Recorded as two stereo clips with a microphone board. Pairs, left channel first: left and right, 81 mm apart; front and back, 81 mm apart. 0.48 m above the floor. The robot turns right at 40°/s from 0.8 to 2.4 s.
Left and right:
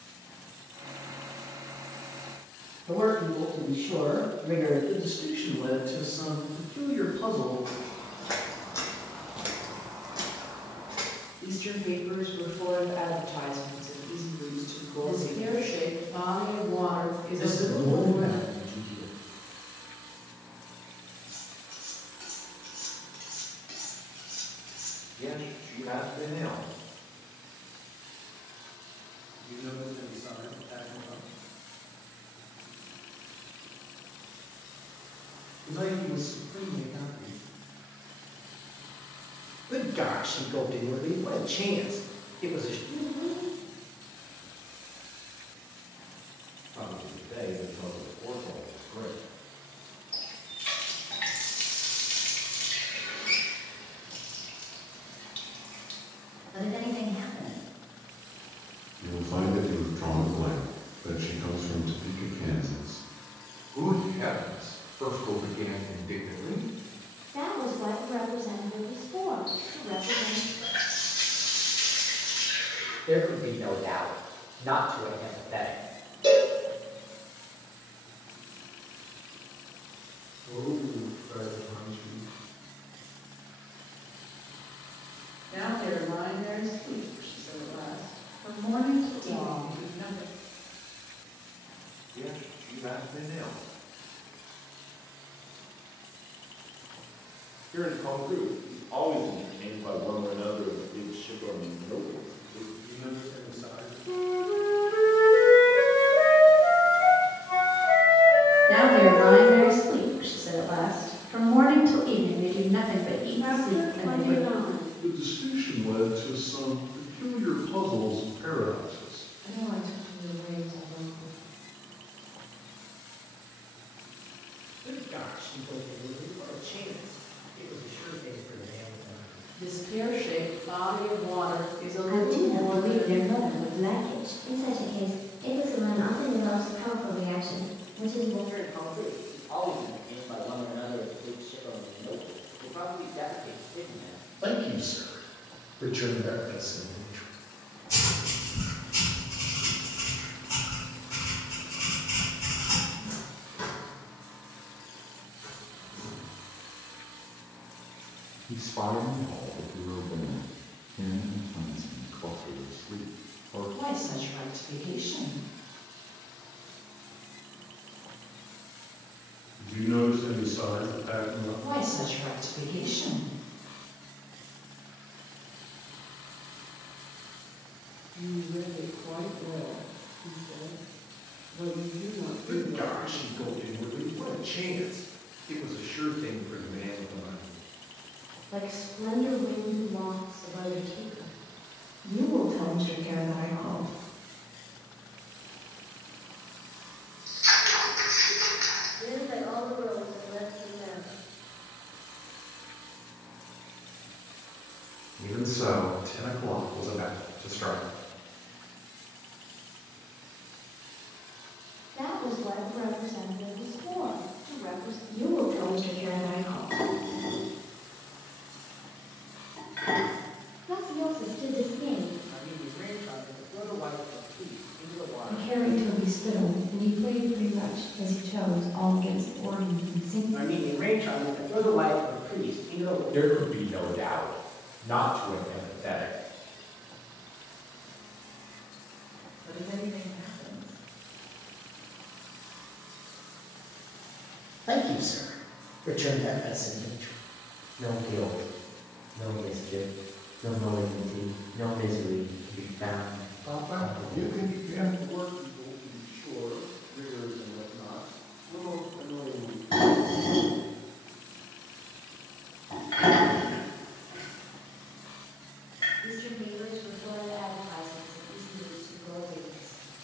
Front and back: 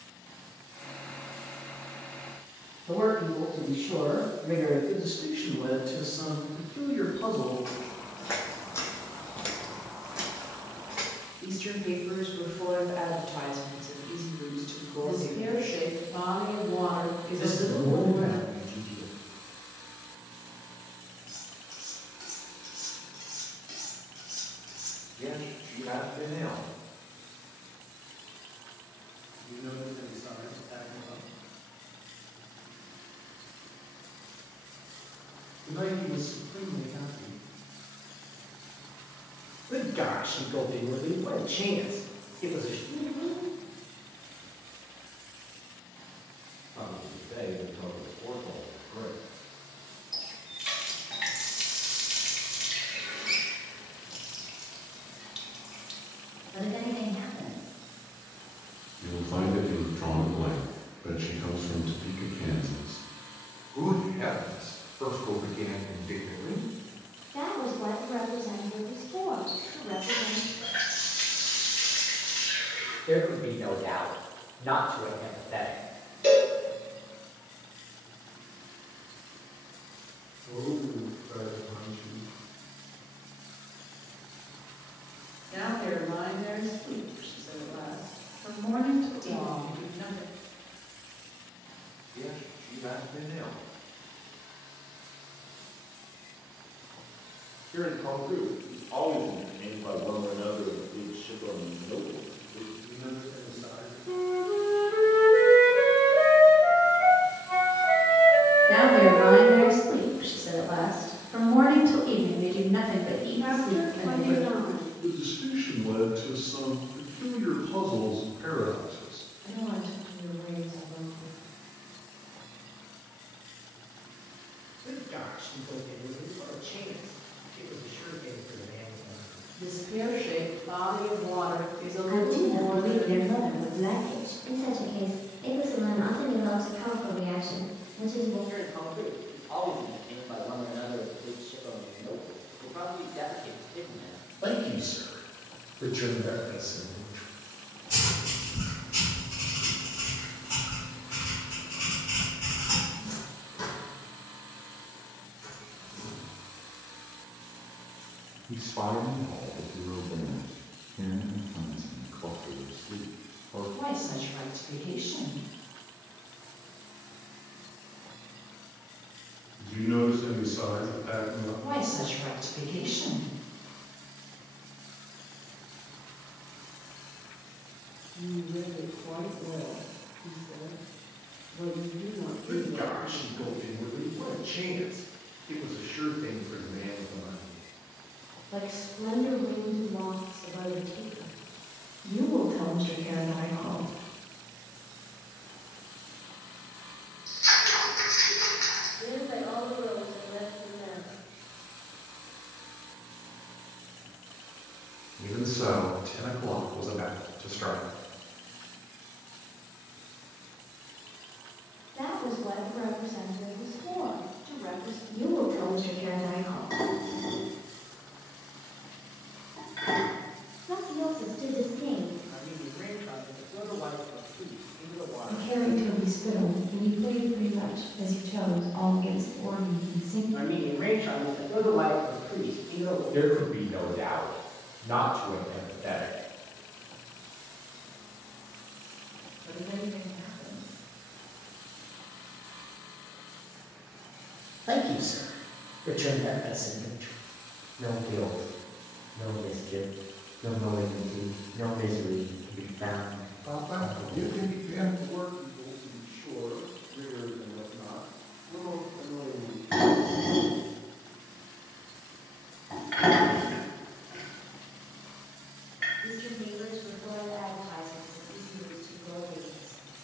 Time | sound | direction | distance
2.9 | a man speaking | 100° right | 1.8 m
4.9 | a man speaking | 60° left | 1.0 m
7.7 | footsteps | 60° left | 1.5 m
11.4 | a woman speaking | 80° left | 0.9 m
15.0 | a woman speaking | 25° left | 1.9 m
17.4 | a man speaking | 35° left | 1.6 m
21.3 | cutlery clinking | 155° right | 1.4 m
25.2 | a man speaking | 70° left | 1.5 m
29.4 | a man speaking | 175° right | 1.0 m
35.7 | a man speaking | 25° right | 1.3 m
39.7 | a man speaking | 15° left | 0.7 m
42.9 | a child speaking | 75° left | 1.0 m
46.7 | a man speaking | 35° left | 0.9 m
50.1 | a running tap | 115° left | 0.5 m
56.5 | a woman speaking | 10° left | 1.6 m
59.0 | a man speaking | 65° right | 1.0 m
63.7 | a man speaking | 80° right | 1.1 m
67.3 | a woman speaking | 50° right | 0.8 m
69.5 | a running tap | 70° left | 1.3 m
73.1 | a man speaking | 55° right | 1.2 m
76.2 | a cowbell | 110° right | 1.6 m
80.4 | a man speaking | 150° right | 1.8 m
85.5 | a woman speaking | 70° left | 1.7 m
89.2 | a woman speaking | 105° left | 0.8 m
92.1 | a man speaking | 50° right | 0.7 m
97.7 | a man speaking | 10° right | 0.7 m
102.7 | a man speaking | 170° right | 1.6 m
104.1 | a flute | 115° left | 1.1 m
108.7 | a woman speaking | 135° right | 1.5 m
113.4 | a woman speaking | 105° left | 1.0 m
115.0 | a man speaking | 95° right | 1.3 m
119.4 | a woman speaking | 60° left | 1.7 m
124.8 | a man speaking | 70° left | 1.8 m
129.6 | a woman speaking | 165° left | 0.7 m
132.1 | a woman speaking | 30° right | 0.7 m
134.4 | a woman speaking | 95° right | 1.7 m
138.5 | a man speaking | 90° left | 0.8 m
144.4 | a man speaking | straight ahead | 1.7 m
147.9 | writing | 60° left | 1.8 m
152.9 | a cupboard door | 25° left | 0.8 m
158.5 | a man speaking | 110° left | 1.0 m
163.7 | a woman speaking | 45° left | 1.0 m
169.6 | a man speaking | 75° left | 2.0 m
171.6 | a woman speaking | 95° right | 1.0 m
178.1 | a woman speaking | 45° right | 1.2 m
182.5 | a man speaking | 175° left | 0.7 m
188.5 | a woman speaking | 10° left | 1.2 m
192.0 | a woman speaking | 80° right | 1.4 m
197.3 | scissors | 40° right | 0.6 m
199.0 | a woman speaking | 15° left | 2.0 m
205.2 | a man speaking | 65° left | 0.9 m
211.9 | a woman speaking | 60° left | 1.5 m
215.1 | a woman speaking | straight ahead | 1.5 m
216.7 | dishes clattering | 25° left | 0.9 m
220.7 | a woman speaking | 45° right | 0.7 m
222.3 | a man speaking | 40° left | 0.7 m
225.3 | a woman speaking | 15° left | 1.1 m
230.3 | a man speaking | 10° right | 1.2 m
233.1 | a man speaking | 145° left | 1.2 m
239.4 | a woman speaking | 30° left | 1.4 m
244.7 | a man speaking | 135° left | 0.9 m
247.8 | a man speaking | 155° left | 1.0 m
253.4 | a man speaking | 90° right | 0.7 m
255.0 | a man speaking | 130° left | 1.0 m
259.7 | dishes clattering | 70° left | 1.8 m
266.0 | a woman speaking | 130° right | 1.8 m